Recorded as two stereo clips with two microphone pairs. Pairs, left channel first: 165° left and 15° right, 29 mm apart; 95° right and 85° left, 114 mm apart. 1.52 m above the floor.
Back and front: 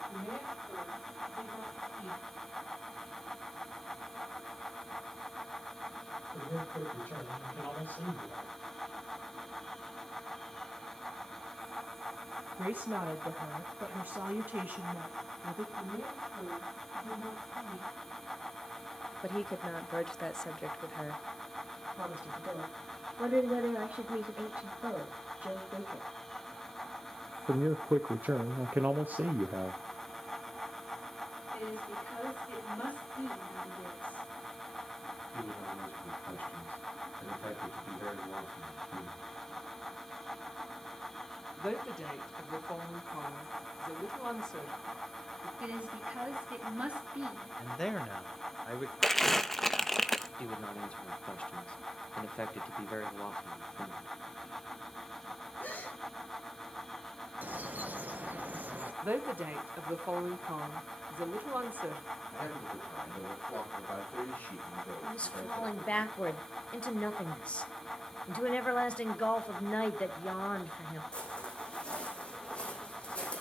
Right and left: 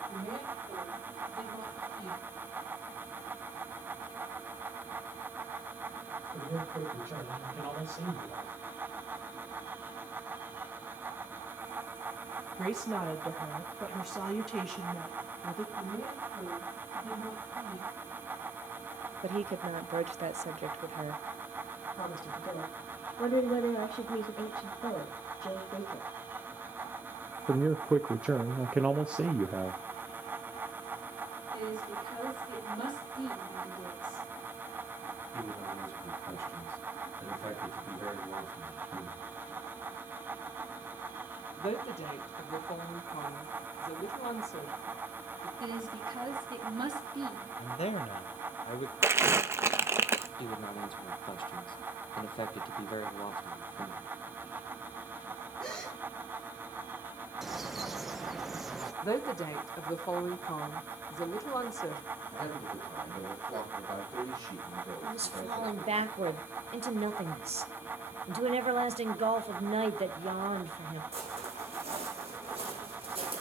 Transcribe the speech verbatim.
Real quick recharge. Look at all that sand. Grace nodded to her, but her salutation met with a But he could not broach that subject with her. Promised to go. Wondered whether I should meet an ancient foe, Joe Baker. From your quick return, I can almost say you have. It is because it must be in the woods. You would not answer my questions, and in fact it could be very lonesome to you. About the date of the following call is a little uncertain. It is because it must be. And there now, I would... He would not answer my questions, and in fact it could be very lonesome to you. Though the date of the following poem is a little uncertain. I was falling backward into nothingness, into an everlasting gulf of night that yawned for him.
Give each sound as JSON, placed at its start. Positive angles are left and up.
{"t": 0.1, "sound": "a woman speaking", "azimuth_deg": 120, "distance_m": 6.5}
{"t": 6.3, "sound": "a man speaking", "azimuth_deg": 155, "distance_m": 9.0}
{"t": 12.6, "sound": "a woman speaking", "azimuth_deg": 0, "distance_m": 1.6}
{"t": 15.8, "sound": "a woman speaking", "azimuth_deg": 145, "distance_m": 8.5}
{"t": 19.2, "sound": "a woman speaking", "azimuth_deg": 95, "distance_m": 0.5}
{"t": 22.0, "sound": "a woman speaking", "azimuth_deg": -40, "distance_m": 2.5}
{"t": 27.5, "sound": "a man speaking", "azimuth_deg": 5, "distance_m": 0.6}
{"t": 31.5, "sound": "a woman speaking", "azimuth_deg": 135, "distance_m": 5.5}
{"t": 35.3, "sound": "a man speaking", "azimuth_deg": 150, "distance_m": 8.5}
{"t": 41.6, "sound": "a woman speaking", "azimuth_deg": -120, "distance_m": 1.7}
{"t": 45.6, "sound": "a woman speaking", "azimuth_deg": 35, "distance_m": 3.0}
{"t": 47.6, "sound": "a man speaking", "azimuth_deg": -115, "distance_m": 0.5}
{"t": 49.0, "sound": "crumpling", "azimuth_deg": 100, "distance_m": 0.7}
{"t": 50.4, "sound": "a man speaking", "azimuth_deg": -140, "distance_m": 1.1}
{"t": 55.6, "sound": "a gasp", "azimuth_deg": -175, "distance_m": 3.5}
{"t": 57.4, "sound": "a bird", "azimuth_deg": 0, "distance_m": 0.9}
{"t": 59.0, "sound": "a woman speaking", "azimuth_deg": -30, "distance_m": 1.2}
{"t": 62.3, "sound": "a man speaking", "azimuth_deg": 145, "distance_m": 7.5}
{"t": 65.0, "sound": "a woman speaking", "azimuth_deg": 115, "distance_m": 1.1}
{"t": 71.1, "sound": "footsteps", "azimuth_deg": 115, "distance_m": 5.5}